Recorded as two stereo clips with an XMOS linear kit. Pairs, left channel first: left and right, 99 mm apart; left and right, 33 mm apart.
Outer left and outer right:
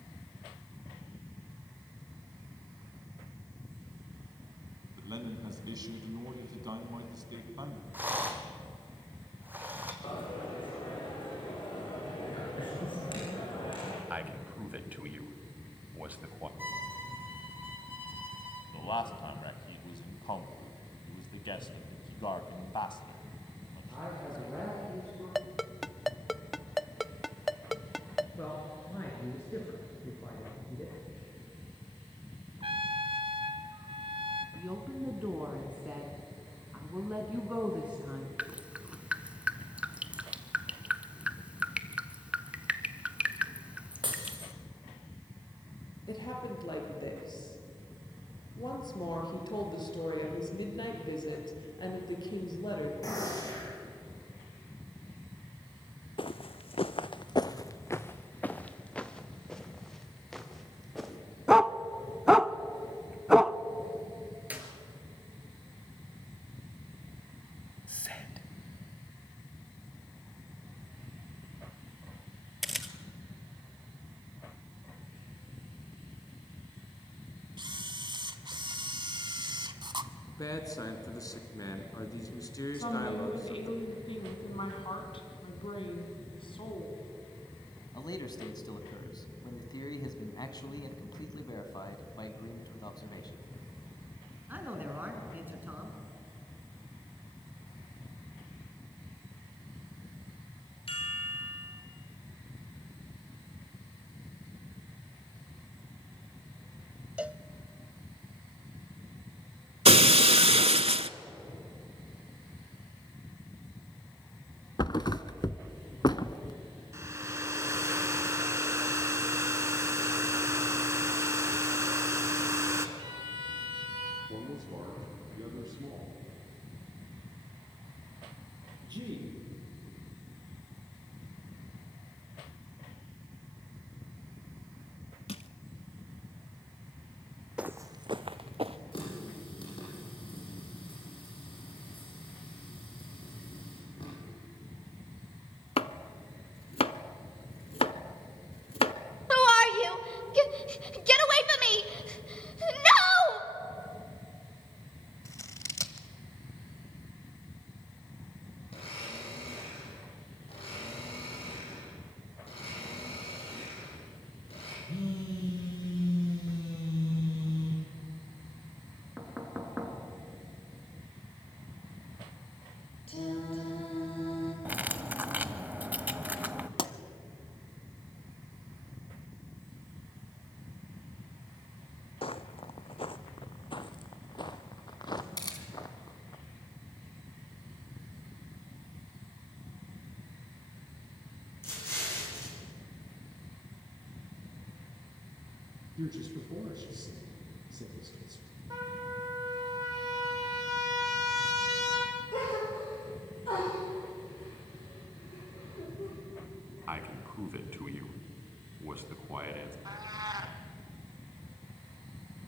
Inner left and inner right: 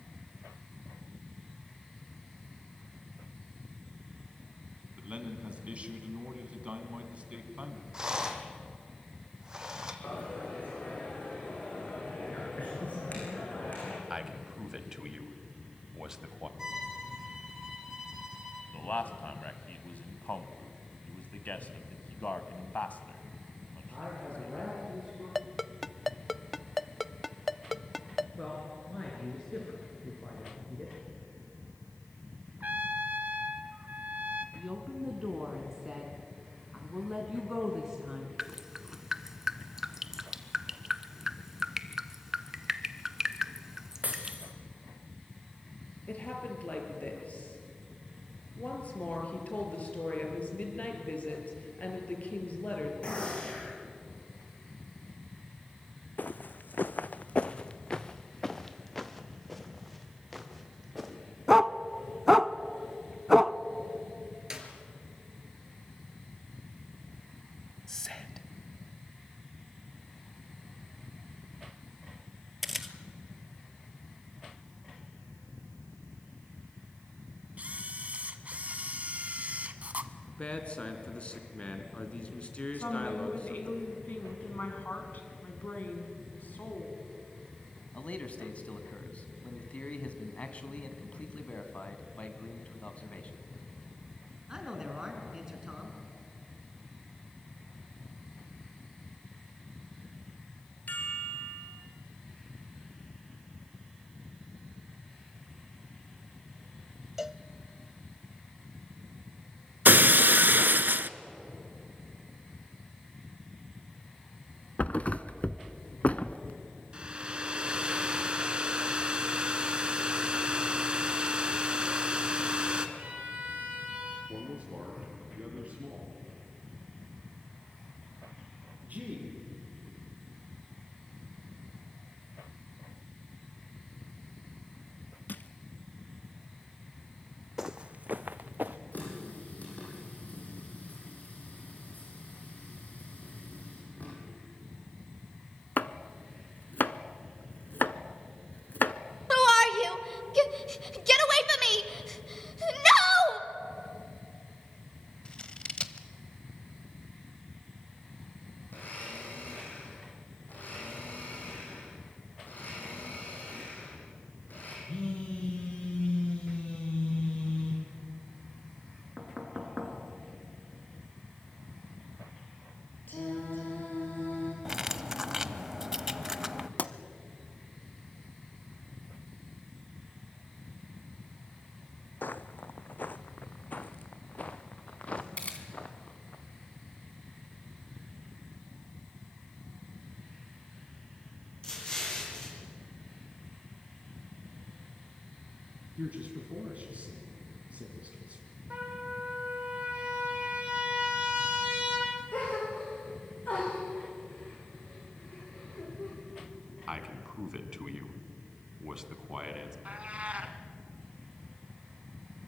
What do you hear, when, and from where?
5.0 s a man speaking: 40° right (ahead or behind), 2.5 m
7.9 s a rattle: 20° right (ahead or behind), 2.5 m
10.0 s a dropped coin: 55° left (ahead or behind), 7.5 m
14.1 s a man speaking: 15° right (ahead or behind), 1.9 m
16.6 s a violin: 20° right (ahead or behind), 4 m
18.7 s a man speaking: 50° left (ahead or behind), 1.6 m
23.9 s a man speaking: 15° left (ahead or behind), 6.5 m
25.4 s a ringtone: centre (ahead or behind), 0.6 m
28.4 s a man speaking: 25° left (ahead or behind), 4.5 m
32.6 s a trumpet: 65° right (ahead or behind), 1.4 m
34.5 s a woman speaking: 15° right (ahead or behind), 2.5 m
38.4 s dripping: 15° right (ahead or behind), 1.2 m
44.0 s breaking glass: 55° right (ahead or behind), 3 m
46.1 s a woman speaking: 45° left (ahead or behind), 5 m
53.0 s a gunshot: 35° left (ahead or behind), 7 m
56.2 s footsteps: 60° left (ahead or behind), 0.9 m; by 61.2 s centre (ahead or behind), 3.5 m
61.5 s a dog barking: 5° right (ahead or behind), 0.6 m
64.5 s a clap: 15° right (ahead or behind), 3.5 m
67.9 s whispering: 15° left (ahead or behind), 1.3 m
72.6 s a camera shutter: centre (ahead or behind), 1.5 m
77.6 s a camera shutter: 50° right (ahead or behind), 1.1 m
80.3 s a man speaking: 35° left (ahead or behind), 3 m
82.7 s a woman speaking: 60° left (ahead or behind), 3 m
87.9 s a man speaking: 45° left (ahead or behind), 2.5 m
94.5 s a man speaking: 20° right (ahead or behind), 4 m
100.9 s a chime: 70° left (ahead or behind), 3.5 m
107.2 s a cowbell: 15° right (ahead or behind), 0.6 m
109.8 s breaking glass: 85° right, 0.6 m
114.8 s a thud: 45° left (ahead or behind), 0.9 m
116.9 s a hair dryer: 30° right (ahead or behind), 1.9 m
123.0 s a violin: 50° right (ahead or behind), 7.5 m
124.3 s a man speaking: 40° right (ahead or behind), 7.5 m
128.8 s a man speaking: 45° right (ahead or behind), 7 m
135.3 s crushing: 80° left, 0.8 m
137.6 s footsteps: 10° right (ahead or behind), 0.6 m; by 138.8 s 75° right (ahead or behind), 1.4 m
138.9 s a running tap: 60° left (ahead or behind), 9 m
145.8 s chopping: 85° left, 0.7 m
149.3 s a shout: 10° left (ahead or behind), 1.0 m
155.2 s scissors: 30° left (ahead or behind), 1.2 m
158.7 s a blender: 70° left (ahead or behind), 9 m
164.9 s a phone buzzing: 40° left (ahead or behind), 7 m
169.2 s knocking: 10° right (ahead or behind), 3 m
173.1 s singing: 75° left (ahead or behind), 5.5 m
174.7 s cutlery clinking: 15° right (ahead or behind), 1.0 m
176.8 s a pop: 60° left (ahead or behind), 0.9 m
182.2 s footsteps: 75° left (ahead or behind), 0.7 m; by 186.4 s 40° left (ahead or behind), 2.5 m
185.4 s a camera shutter: 45° left (ahead or behind), 3 m
191.6 s an explosion: 25° left (ahead or behind), 9 m
196.0 s a man speaking: 45° right (ahead or behind), 2.5 m
198.7 s a trumpet: 40° right (ahead or behind), 6.5 m
202.3 s a gasp: 65° left (ahead or behind), 10 m
206.9 s a man speaking: 20° right (ahead or behind), 2.5 m
209.8 s a cat meowing: 40° right (ahead or behind), 1.7 m